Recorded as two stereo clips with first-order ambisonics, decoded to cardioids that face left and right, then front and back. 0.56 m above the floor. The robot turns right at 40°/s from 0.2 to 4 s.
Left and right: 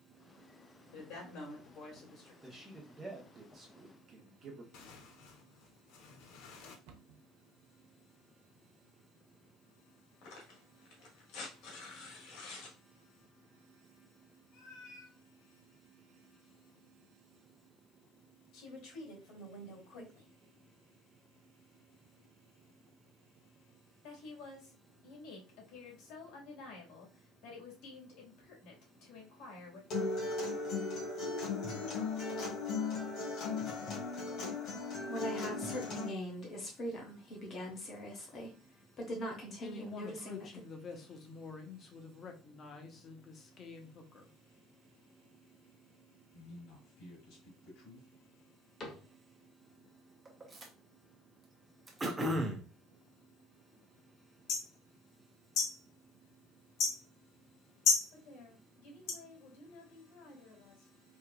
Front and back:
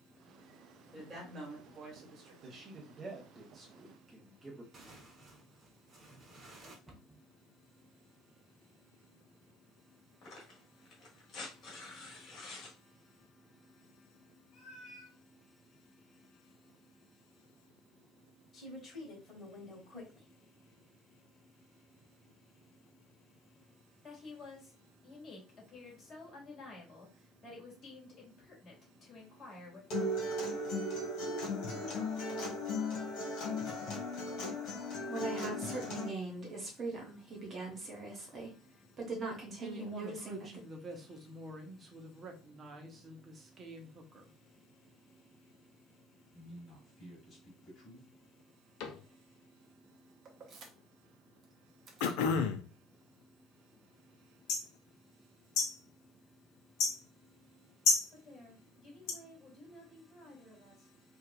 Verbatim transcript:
At that moment, the voice of the street. The sheet of death did squeak, and Gibber. She retreated from the window quickly. That he was unique appeared so undeniable that it was deemed impertinent to inquire what... What I have certainly gained is freedom, he began seriously, but did not continue, Anyone noticing that the... the vessel's moorings would have recognized the Biscayan hooker. You need not fear to speak the truth.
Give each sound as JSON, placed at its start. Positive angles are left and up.
{"t": 0.9, "sound": "a woman speaking", "azimuth_deg": 100, "distance_m": 1.6}
{"t": 2.4, "sound": "a man speaking", "azimuth_deg": -170, "distance_m": 1.0}
{"t": 4.7, "sound": "tearing paper", "azimuth_deg": 110, "distance_m": 1.0}
{"t": 6.9, "sound": "a cupboard door", "azimuth_deg": -100, "distance_m": 0.8}
{"t": 10.2, "sound": "tearing paper", "azimuth_deg": 60, "distance_m": 1.4}
{"t": 14.5, "sound": "a cat meowing", "azimuth_deg": 55, "distance_m": 1.5}
{"t": 18.5, "sound": "a woman speaking", "azimuth_deg": 70, "distance_m": 3.0}
{"t": 24.0, "sound": "a woman speaking", "azimuth_deg": 65, "distance_m": 1.8}
{"t": 29.9, "sound": "a guitar", "azimuth_deg": 40, "distance_m": 2.0}
{"t": 35.1, "sound": "a woman speaking", "azimuth_deg": 130, "distance_m": 1.2}
{"t": 39.6, "sound": "a man speaking", "azimuth_deg": 135, "distance_m": 0.7}
{"t": 46.3, "sound": "a man speaking", "azimuth_deg": 65, "distance_m": 3.0}
{"t": 48.8, "sound": "a cupboard door", "azimuth_deg": 25, "distance_m": 1.1}
{"t": 50.2, "sound": "keys jangling", "azimuth_deg": -150, "distance_m": 0.8}
{"t": 52.0, "sound": "throat clearing", "azimuth_deg": -10, "distance_m": 0.6}
{"t": 54.5, "sound": "hammering", "azimuth_deg": 45, "distance_m": 0.9}
{"t": 58.1, "sound": "a woman speaking", "azimuth_deg": 75, "distance_m": 2.5}